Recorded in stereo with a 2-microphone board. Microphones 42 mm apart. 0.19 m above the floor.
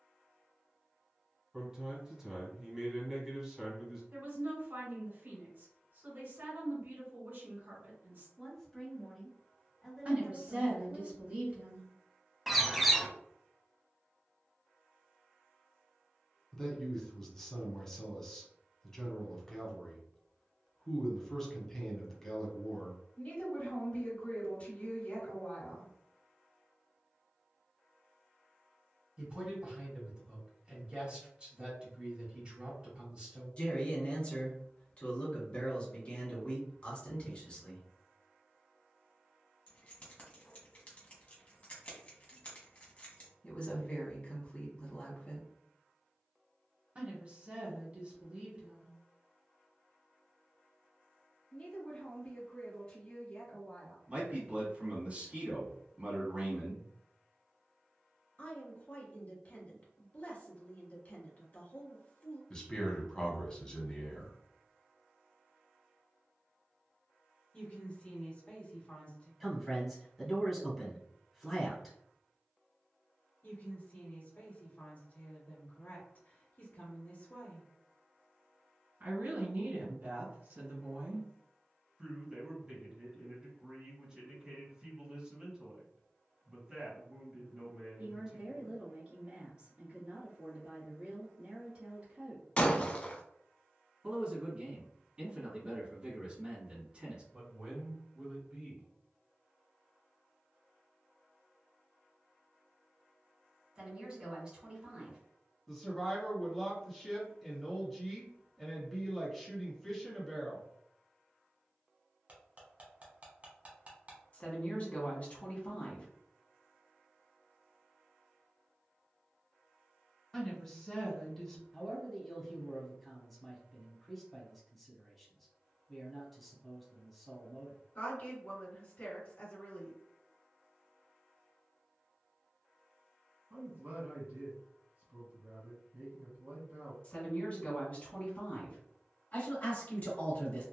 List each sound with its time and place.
1.5 s a man speaking: 15° right (ahead or behind), 1.2 m
4.1 s a woman speaking: 50° right (ahead or behind), 1.7 m
8.4 s a woman speaking: 10° left (ahead or behind), 1.6 m
10.1 s a woman speaking: 35° right (ahead or behind), 1.6 m
12.5 s a bird: centre (ahead or behind), 0.5 m
16.5 s a man speaking: 10° left (ahead or behind), 1.0 m
23.2 s a woman speaking: 35° left (ahead or behind), 2.0 m
29.2 s a man speaking: 25° right (ahead or behind), 1.8 m
33.6 s a man speaking: 30° left (ahead or behind), 1.6 m
39.7 s keys jangling: 30° left (ahead or behind), 0.9 m
43.4 s a woman speaking: 30° left (ahead or behind), 1.1 m
47.0 s a woman speaking: 30° right (ahead or behind), 1.2 m
51.5 s a woman speaking: 25° left (ahead or behind), 1.1 m
54.1 s a man speaking: 35° right (ahead or behind), 1.5 m
58.4 s a woman speaking: 35° left (ahead or behind), 1.3 m
62.5 s a man speaking: 20° left (ahead or behind), 1.0 m
67.5 s a woman speaking: 30° left (ahead or behind), 1.7 m
69.4 s a man speaking: centre (ahead or behind), 1.0 m
73.4 s a woman speaking: 40° left (ahead or behind), 1.3 m
79.0 s a woman speaking: 55° right (ahead or behind), 1.8 m
82.0 s a man speaking: 20° right (ahead or behind), 1.2 m
88.0 s a woman speaking: 35° right (ahead or behind), 1.6 m
92.6 s breaking glass: 30° left (ahead or behind), 0.7 m
94.0 s a man speaking: 30° right (ahead or behind), 1.5 m
97.3 s a man speaking: 30° right (ahead or behind), 1.7 m
103.8 s a woman speaking: 25° right (ahead or behind), 1.5 m
105.7 s a woman speaking: 5° left (ahead or behind), 1.6 m
112.3 s cutlery clinking: 35° right (ahead or behind), 1.0 m
114.3 s a woman speaking: 35° left (ahead or behind), 1.2 m
120.3 s a woman speaking: 10° left (ahead or behind), 1.3 m
121.7 s a man speaking: centre (ahead or behind), 1.0 m
128.0 s a woman speaking: 40° left (ahead or behind), 1.9 m
133.5 s a man speaking: 50° right (ahead or behind), 2.0 m
137.0 s a woman speaking: 35° left (ahead or behind), 1.9 m
139.3 s a man speaking: 40° left (ahead or behind), 1.8 m